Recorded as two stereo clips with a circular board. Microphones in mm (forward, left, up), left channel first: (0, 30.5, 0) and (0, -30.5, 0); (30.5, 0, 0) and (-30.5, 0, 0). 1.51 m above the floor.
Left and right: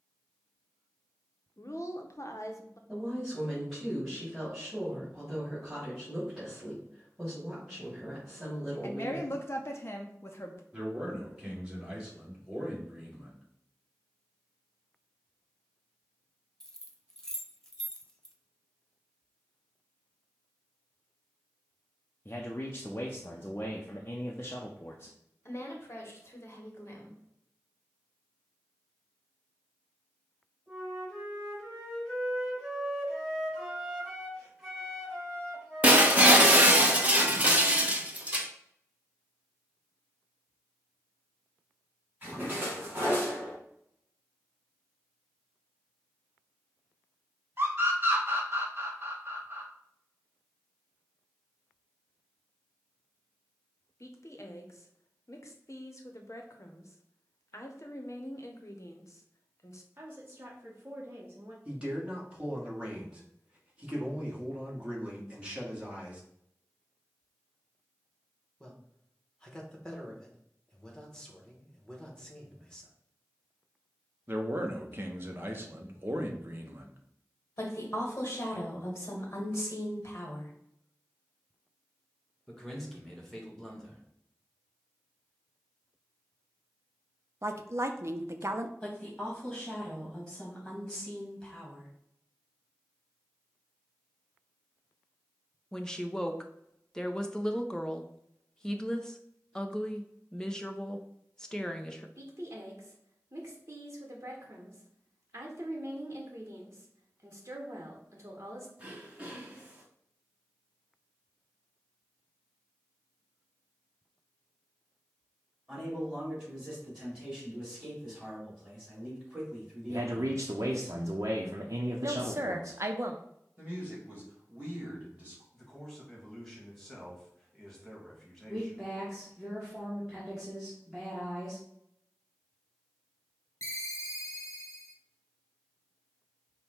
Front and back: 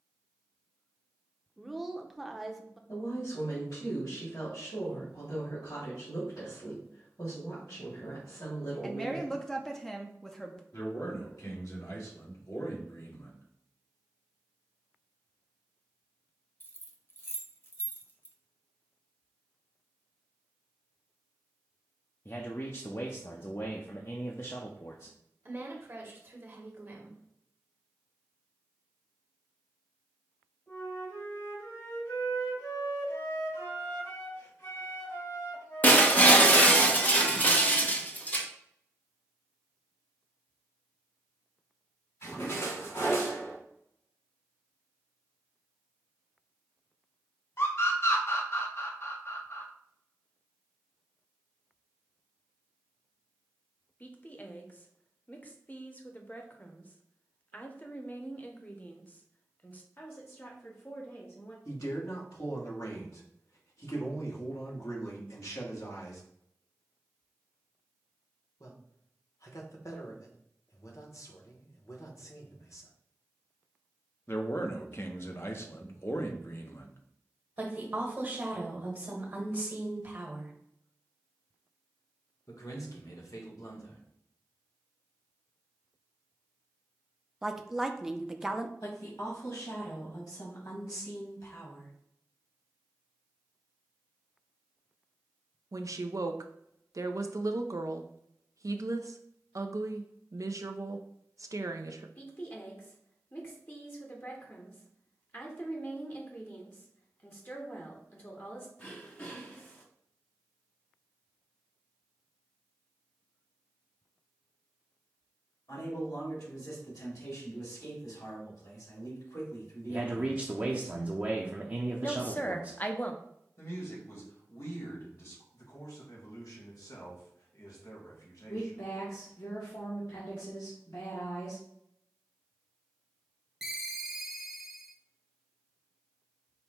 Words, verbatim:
Rule applies, but The wise woman, too, she felt sure, although her cottage looked asleep, was watching her at some little And Mary way. looked up at him with her. There were no kings in Iceland or in Greenland. He had to reach the wastelands away from any of the shuttle ports. A man approached through the heavy gloom. Beat the eggs, mix these with the breadcrumbs, add the remaining ingredients, and I was at Stratford four days and what? He dared not pull on the reins. He could only hold on grimly and shut his eyes. Well, I got the better of it and went on sorting and went on singing to my son. There were no kings in Iceland or in Greenland. Like the awful shadow of some unseen power. But Kerensky made a fatal blunder. Like lightning, the gallant, like the awful shadow of some unseen power. When she woke, there was the little girl, heedless, ugly, miserable, staring at her. Beat the eggs, mix these with the breadcrumbs, add the remaining ingredients, and stir well until all is... Unable longer to resist the temptation to escape this horrible place, I leaped quickly through the... He had to reach the wastelands away from any of the no, shuttle sir, ports. I won't. The music was weird. The course of evolution itself is their refutation. Weak backs, veriform appendixes, bad eyes.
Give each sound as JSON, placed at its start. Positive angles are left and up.
{"t": 1.6, "sound": "a woman speaking", "azimuth_deg": 90, "distance_m": 0.7}
{"t": 2.9, "sound": "a woman speaking", "azimuth_deg": -10, "distance_m": 2.5}
{"t": 8.8, "sound": "a woman speaking", "azimuth_deg": 80, "distance_m": 0.5}
{"t": 10.7, "sound": "a man speaking", "azimuth_deg": -15, "distance_m": 2.0}
{"t": 16.6, "sound": "keys jangling", "azimuth_deg": 10, "distance_m": 0.6}
{"t": 22.2, "sound": "a man speaking", "azimuth_deg": 40, "distance_m": 0.5}
{"t": 25.4, "sound": "a woman speaking", "azimuth_deg": 130, "distance_m": 1.2}
{"t": 30.7, "sound": "a flute", "azimuth_deg": -10, "distance_m": 2.5}
{"t": 35.8, "sound": "breaking glass", "azimuth_deg": -40, "distance_m": 0.7}
{"t": 42.2, "sound": "a splash", "azimuth_deg": -35, "distance_m": 2.5}
{"t": 47.6, "sound": "a scream", "azimuth_deg": -40, "distance_m": 0.8}
{"t": 54.0, "sound": "a woman speaking", "azimuth_deg": 60, "distance_m": 0.7}
{"t": 60.0, "sound": "a woman speaking", "azimuth_deg": -40, "distance_m": 0.9}
{"t": 61.6, "sound": "a man speaking", "azimuth_deg": -20, "distance_m": 1.4}
{"t": 68.6, "sound": "a man speaking", "azimuth_deg": 15, "distance_m": 1.0}
{"t": 74.3, "sound": "a man speaking", "azimuth_deg": -40, "distance_m": 0.8}
{"t": 77.6, "sound": "a woman speaking", "azimuth_deg": 135, "distance_m": 1.4}
{"t": 82.5, "sound": "a man speaking", "azimuth_deg": 5, "distance_m": 1.3}
{"t": 87.4, "sound": "a woman speaking", "azimuth_deg": -100, "distance_m": 0.5}
{"t": 88.8, "sound": "a woman speaking", "azimuth_deg": 5, "distance_m": 1.8}
{"t": 95.7, "sound": "a woman speaking", "azimuth_deg": 165, "distance_m": 0.5}
{"t": 102.2, "sound": "a woman speaking", "azimuth_deg": -55, "distance_m": 1.0}
{"t": 108.8, "sound": "throat clearing", "azimuth_deg": -35, "distance_m": 1.2}
{"t": 115.7, "sound": "a man speaking", "azimuth_deg": -15, "distance_m": 2.5}
{"t": 119.9, "sound": "a man speaking", "azimuth_deg": -120, "distance_m": 0.6}
{"t": 122.0, "sound": "a woman speaking", "azimuth_deg": -60, "distance_m": 0.6}
{"t": 123.6, "sound": "a woman speaking", "azimuth_deg": -25, "distance_m": 3.0}
{"t": 125.5, "sound": "a man speaking", "azimuth_deg": 5, "distance_m": 1.7}
{"t": 128.5, "sound": "a woman speaking", "azimuth_deg": -5, "distance_m": 1.2}
{"t": 133.6, "sound": "a ringtone", "azimuth_deg": 95, "distance_m": 0.8}